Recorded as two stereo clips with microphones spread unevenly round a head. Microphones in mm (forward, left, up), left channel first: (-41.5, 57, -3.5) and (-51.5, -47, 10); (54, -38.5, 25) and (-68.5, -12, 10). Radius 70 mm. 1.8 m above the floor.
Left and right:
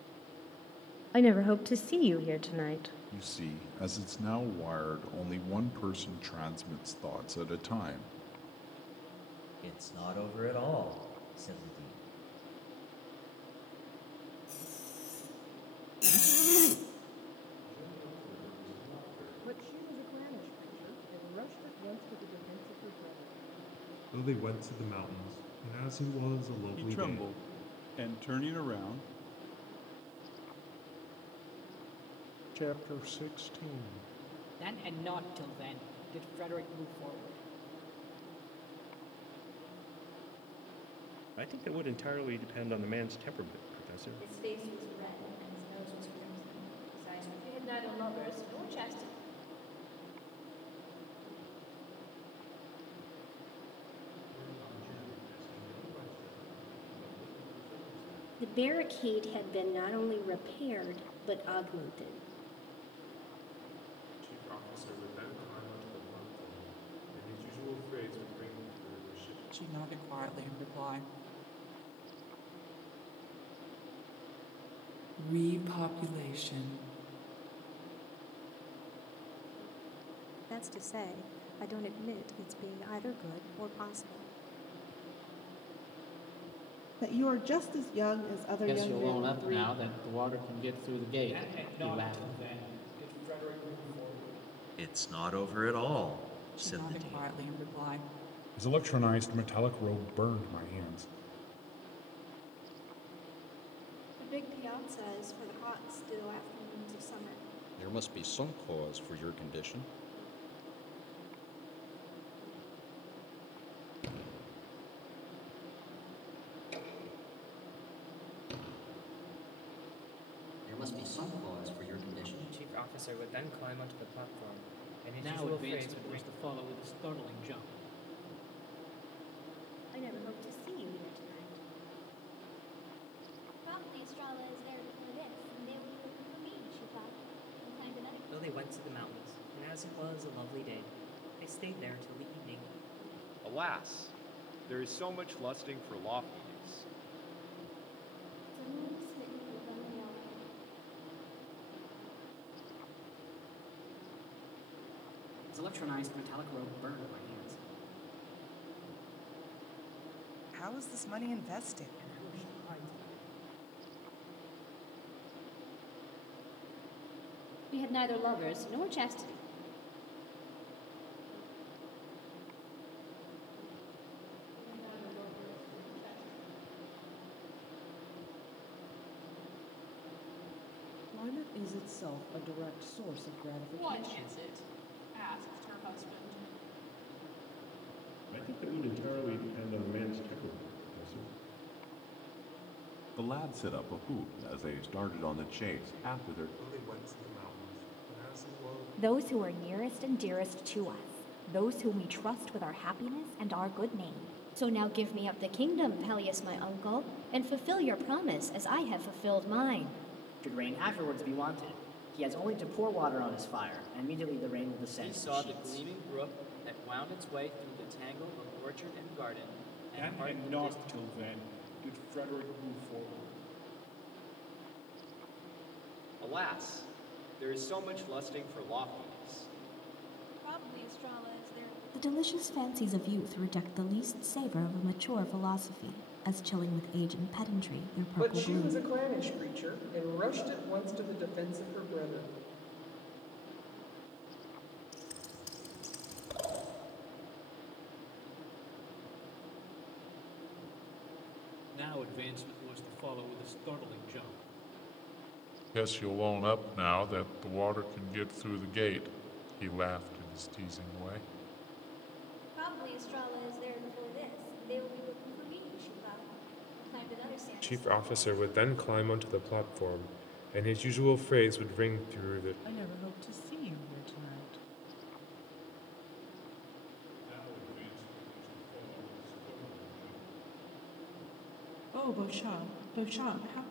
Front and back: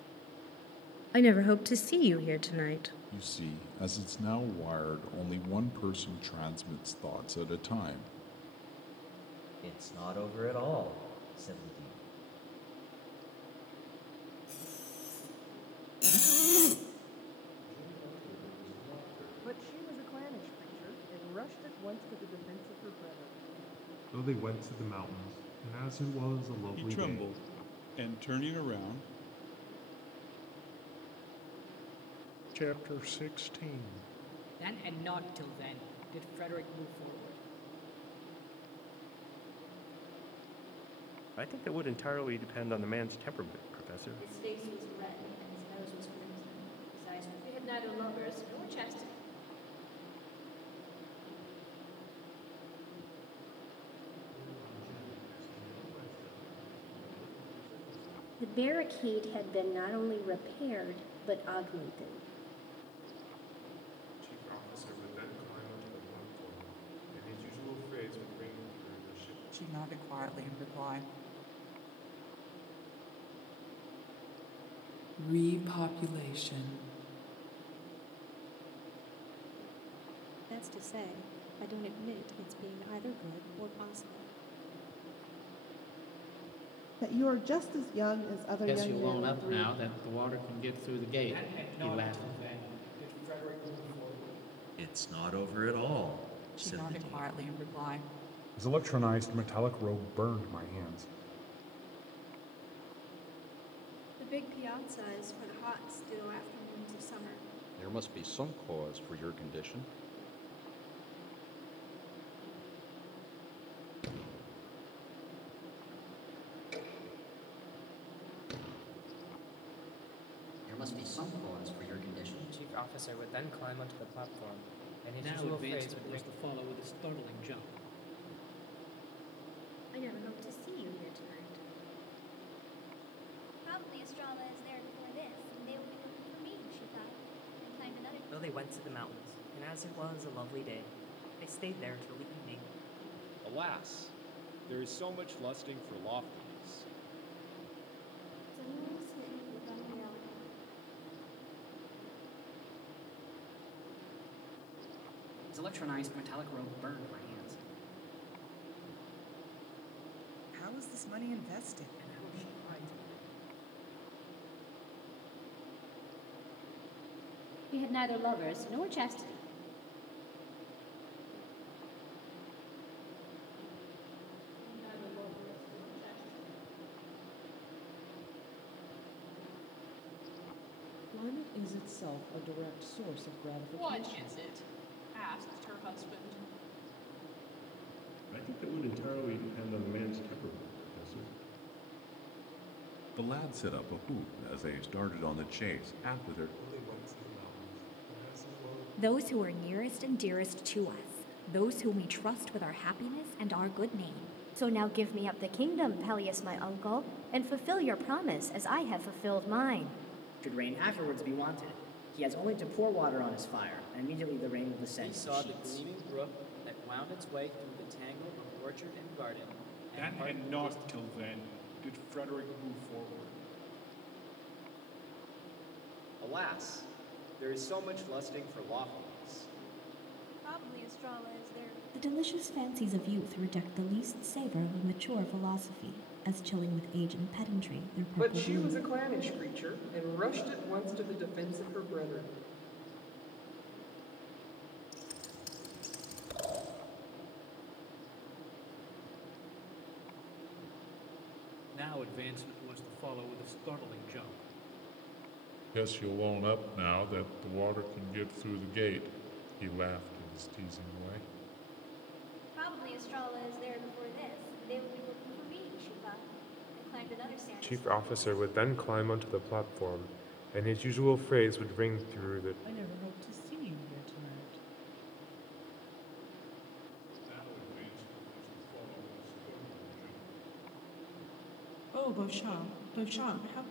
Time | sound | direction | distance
1.1 | a woman speaking | straight ahead | 0.5 m
3.1 | a man speaking | 15° right | 0.7 m
9.6 | a man speaking | 45° left | 1.3 m
14.5 | a zipper | 35° left | 4.5 m
16.0 | a zipper | 40° left | 0.7 m
17.6 | a man speaking | 55° right | 7.5 m
19.4 | a woman speaking | 100° right | 1.0 m
24.1 | a man speaking | 70° left | 1.1 m
26.8 | a man speaking | 5° left | 0.7 m
32.5 | a man speaking | 15° left | 0.6 m
34.6 | a man speaking | 10° right | 1.7 m
41.4 | a man speaking | 85° right | 0.6 m
44.2 | a woman speaking | 60° right | 6 m
47.4 | a woman speaking | 20° right | 6 m
54.3 | a man speaking | 125° right | 8.5 m
58.4 | a woman speaking | 50° left | 0.7 m
64.2 | a man speaking | 15° right | 5.5 m
69.5 | a woman speaking | 120° right | 1.6 m
75.2 | a woman speaking | 60° right | 1.5 m
80.5 | a woman speaking | 140° left | 0.6 m
87.0 | a woman speaking | 40° left | 0.6 m
88.7 | a man speaking | 35° right | 1.9 m
91.3 | a man speaking | 70° right | 7.5 m
94.8 | a man speaking | 175° right | 1.5 m
96.6 | a woman speaking | 105° right | 1.9 m
98.6 | a man speaking | 75° left | 0.7 m
104.2 | a woman speaking | 15° left | 1.8 m
107.8 | a man speaking | 80° left | 0.6 m
114.0 | a rattle | 105° right | 6.5 m
120.7 | a man speaking | 110° right | 6.5 m
122.5 | a man speaking | 70° right | 1.5 m
125.2 | a man speaking | 15° right | 1.7 m
129.9 | a woman speaking | 5° left | 2.5 m
133.7 | a woman speaking | 35° right | 1.7 m
138.3 | a man speaking | 85° right | 1.5 m
143.4 | a man speaking | 155° right | 0.8 m
148.5 | a woman speaking | 65° right | 4.5 m
155.5 | a man speaking | 105° right | 3.5 m
160.5 | a woman speaking | 170° left | 0.9 m
162.0 | a man speaking | straight ahead | 5.5 m
167.7 | a woman speaking | 30° left | 1.0 m
174.6 | a woman speaking | 60° right | 6 m
181.1 | a woman speaking | 10° left | 0.9 m
183.7 | a woman speaking | 100° right | 4.5 m
188.3 | a man speaking | 35° left | 4 m
193.2 | a man speaking | 5° left | 0.9 m
196.6 | a man speaking | 155° right | 7 m
199.0 | a woman speaking | 15° right | 0.9 m
204.6 | a woman speaking | 120° right | 1.2 m
210.4 | a man speaking | 10° right | 2 m
215.0 | a man speaking | 135° right | 2.5 m
220.0 | a man speaking | 100° right | 3.5 m
226.2 | a man speaking | 125° right | 3 m
230.4 | a woman speaking | 120° right | 1.6 m
231.9 | a woman speaking | 130° left | 0.9 m
238.2 | a woman speaking | 90° right | 4.5 m
244.9 | scissors | 20° right | 8.5 m
251.7 | a man speaking | 120° right | 1.9 m
255.7 | a man speaking | straight behind | 1.0 m
262.6 | a woman speaking | 90° right | 4.5 m
267.6 | a man speaking | 65° left | 0.7 m
272.6 | a woman speaking | 115° left | 0.7 m
277.2 | a man speaking | 35° right | 6.5 m
281.9 | a woman speaking | 50° right | 2 m